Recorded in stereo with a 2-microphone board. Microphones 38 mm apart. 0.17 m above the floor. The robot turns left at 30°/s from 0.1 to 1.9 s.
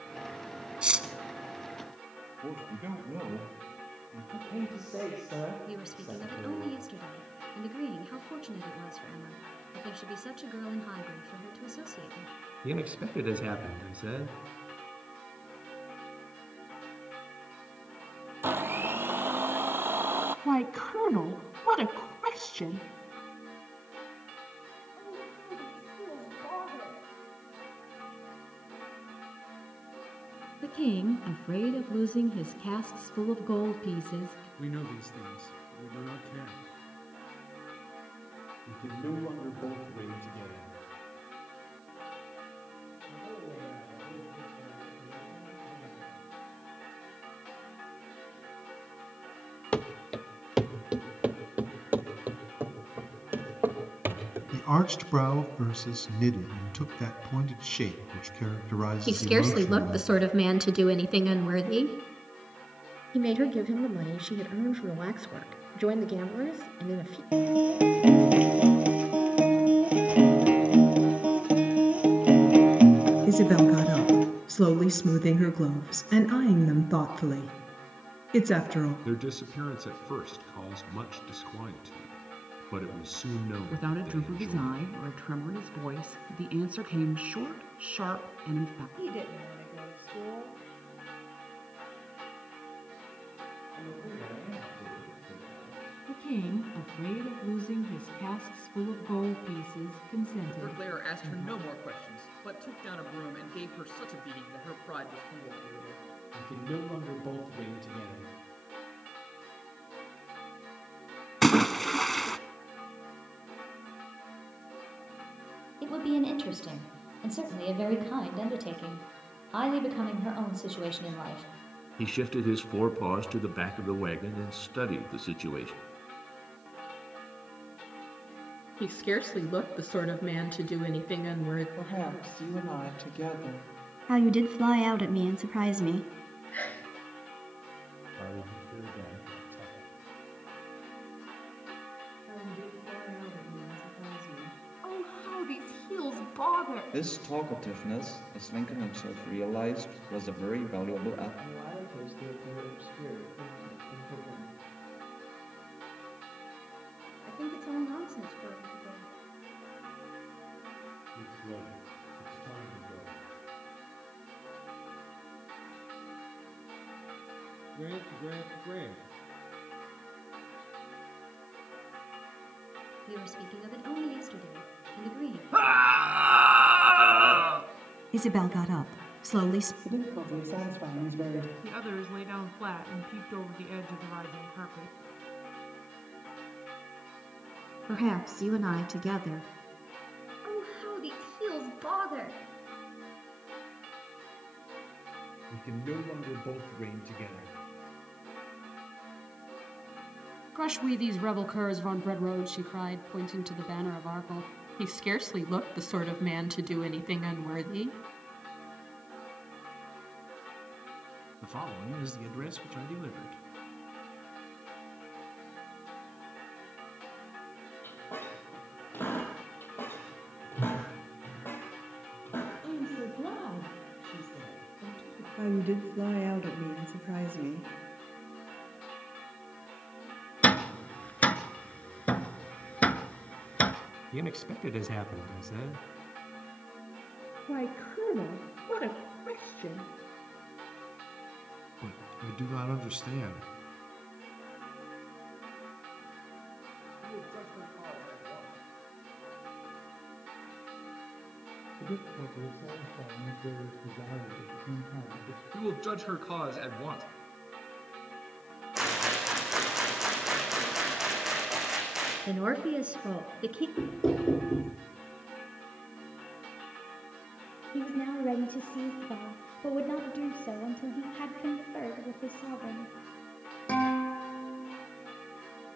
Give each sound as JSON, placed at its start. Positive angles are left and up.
{"t": 0.8, "sound": "cutlery clinking", "side_deg": -25, "distance_m": 0.7}
{"t": 2.4, "sound": "a man speaking", "side_deg": -60, "distance_m": 4.0}
{"t": 4.3, "sound": "a man speaking", "side_deg": -10, "distance_m": 5.5}
{"t": 5.7, "sound": "a woman speaking", "side_deg": -15, "distance_m": 2.0}
{"t": 12.6, "sound": "a man speaking", "side_deg": -35, "distance_m": 2.0}
{"t": 18.4, "sound": "a blender", "side_deg": -85, "distance_m": 1.0}
{"t": 20.4, "sound": "a woman speaking", "side_deg": 10, "distance_m": 1.1}
{"t": 25.0, "sound": "a woman speaking", "side_deg": 75, "distance_m": 8.0}
{"t": 30.6, "sound": "a woman speaking", "side_deg": 35, "distance_m": 1.8}
{"t": 34.6, "sound": "a man speaking", "side_deg": 25, "distance_m": 1.7}
{"t": 38.7, "sound": "a man speaking", "side_deg": 75, "distance_m": 7.0}
{"t": 43.1, "sound": "a man speaking", "side_deg": -25, "distance_m": 9.5}
{"t": 49.7, "sound": "running footsteps", "side_deg": 35, "distance_m": 1.2}
{"t": 54.5, "sound": "a man speaking", "side_deg": 15, "distance_m": 1.3}
{"t": 59.1, "sound": "a woman speaking", "side_deg": -15, "distance_m": 1.7}
{"t": 63.1, "sound": "a woman speaking", "side_deg": -15, "distance_m": 2.0}
{"t": 67.3, "sound": "a guitar", "side_deg": -35, "distance_m": 1.8}
{"t": 73.3, "sound": "a woman speaking", "side_deg": 10, "distance_m": 1.8}
{"t": 79.0, "sound": "a man speaking", "side_deg": -10, "distance_m": 1.5}
{"t": 83.7, "sound": "a woman speaking", "side_deg": -35, "distance_m": 1.6}
{"t": 89.0, "sound": "a woman speaking", "side_deg": -50, "distance_m": 3.0}
{"t": 93.7, "sound": "a man speaking", "side_deg": 30, "distance_m": 9.0}
{"t": 96.1, "sound": "a woman speaking", "side_deg": 35, "distance_m": 1.9}
{"t": 100.5, "sound": "a man speaking", "side_deg": 25, "distance_m": 2.5}
{"t": 106.3, "sound": "a man speaking", "side_deg": 5, "distance_m": 5.5}
{"t": 111.4, "sound": "a splash", "side_deg": 5, "distance_m": 0.8}
{"t": 115.8, "sound": "a woman speaking", "side_deg": -15, "distance_m": 5.0}
{"t": 122.0, "sound": "a man speaking", "side_deg": 5, "distance_m": 1.3}
{"t": 128.8, "sound": "a woman speaking", "side_deg": 45, "distance_m": 1.9}
{"t": 131.8, "sound": "a woman speaking", "side_deg": 40, "distance_m": 4.5}
{"t": 134.1, "sound": "a woman speaking", "side_deg": -25, "distance_m": 1.0}
{"t": 136.5, "sound": "a sneeze", "side_deg": 45, "distance_m": 2.0}
{"t": 138.2, "sound": "a man speaking", "side_deg": -65, "distance_m": 5.0}
{"t": 142.3, "sound": "a woman speaking", "side_deg": -25, "distance_m": 8.0}
{"t": 144.8, "sound": "a woman speaking", "side_deg": 35, "distance_m": 1.9}
{"t": 146.9, "sound": "a man speaking", "side_deg": 30, "distance_m": 4.0}
{"t": 151.4, "sound": "a man speaking", "side_deg": -45, "distance_m": 6.0}
{"t": 157.3, "sound": "a woman speaking", "side_deg": -20, "distance_m": 3.0}
{"t": 161.2, "sound": "a man speaking", "side_deg": 10, "distance_m": 4.5}
{"t": 167.8, "sound": "a man speaking", "side_deg": -50, "distance_m": 2.0}
{"t": 173.1, "sound": "a woman speaking", "side_deg": -15, "distance_m": 2.5}
{"t": 175.5, "sound": "a scream", "side_deg": -40, "distance_m": 1.6}
{"t": 178.1, "sound": "a woman speaking", "side_deg": 0, "distance_m": 1.1}
{"t": 179.8, "sound": "a man speaking", "side_deg": -75, "distance_m": 5.5}
{"t": 181.6, "sound": "a woman speaking", "side_deg": -35, "distance_m": 1.4}
{"t": 187.9, "sound": "a woman speaking", "side_deg": -10, "distance_m": 1.3}
{"t": 190.4, "sound": "a woman speaking", "side_deg": -25, "distance_m": 2.0}
{"t": 195.5, "sound": "a man speaking", "side_deg": 45, "distance_m": 3.0}
{"t": 200.6, "sound": "a woman speaking", "side_deg": -20, "distance_m": 1.0}
{"t": 204.8, "sound": "a woman speaking", "side_deg": -15, "distance_m": 1.1}
{"t": 211.4, "sound": "a man speaking", "side_deg": -30, "distance_m": 1.3}
{"t": 217.8, "sound": "a squeak", "side_deg": 65, "distance_m": 4.0}
{"t": 222.6, "sound": "a woman speaking", "side_deg": 15, "distance_m": 4.0}
{"t": 225.4, "sound": "a woman speaking", "side_deg": -65, "distance_m": 3.5}
{"t": 230.4, "sound": "tapping", "side_deg": 40, "distance_m": 0.8}
{"t": 234.1, "sound": "a man speaking", "side_deg": 15, "distance_m": 1.0}
{"t": 237.5, "sound": "a woman speaking", "side_deg": 55, "distance_m": 2.0}
{"t": 241.8, "sound": "a man speaking", "side_deg": -25, "distance_m": 1.2}
{"t": 247.0, "sound": "a man speaking", "side_deg": -75, "distance_m": 8.0}
{"t": 251.8, "sound": "a man speaking", "side_deg": 70, "distance_m": 4.5}
{"t": 255.5, "sound": "a man speaking", "side_deg": -5, "distance_m": 1.9}
{"t": 258.8, "sound": "a rattle", "side_deg": -10, "distance_m": 9.0}
{"t": 262.3, "sound": "a woman speaking", "side_deg": -35, "distance_m": 2.5}
{"t": 263.8, "sound": "knocking", "side_deg": 10, "distance_m": 1.5}
{"t": 267.7, "sound": "a woman speaking", "side_deg": 40, "distance_m": 4.5}
{"t": 273.7, "sound": "a guitar", "side_deg": 40, "distance_m": 6.0}